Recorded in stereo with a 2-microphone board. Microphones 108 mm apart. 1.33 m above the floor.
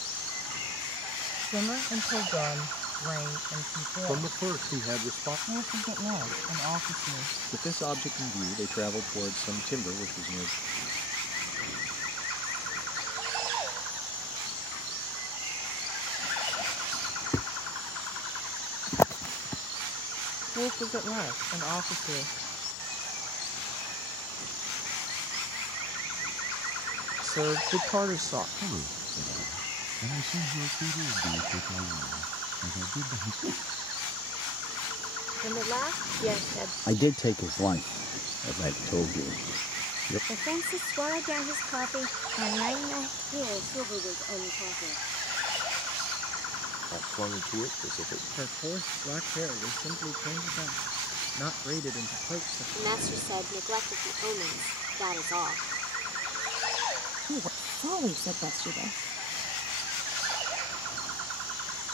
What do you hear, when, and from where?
1.4 s a woman speaking: centre (ahead or behind)
4.1 s a man speaking: 30° right (ahead or behind)
5.5 s a woman speaking: 75° right (ahead or behind)
7.5 s a man speaking: 10° left (ahead or behind)
17.3 s a thud: 25° left (ahead or behind)
20.6 s a woman speaking: 10° left (ahead or behind)
27.2 s a woman speaking: 30° right (ahead or behind)
28.6 s a man speaking: 55° right (ahead or behind)
33.4 s a whoosh: 75° right (ahead or behind)
35.4 s a woman speaking: 10° left (ahead or behind)
36.9 s a man speaking: 35° left (ahead or behind)
40.3 s a woman speaking: 10° right (ahead or behind)
43.3 s a woman speaking: 20° right (ahead or behind)
46.9 s a man speaking: 55° left (ahead or behind)
48.4 s a man speaking: 10° left (ahead or behind)
52.8 s a woman speaking: 40° right (ahead or behind)
57.3 s a woman speaking: 60° right (ahead or behind)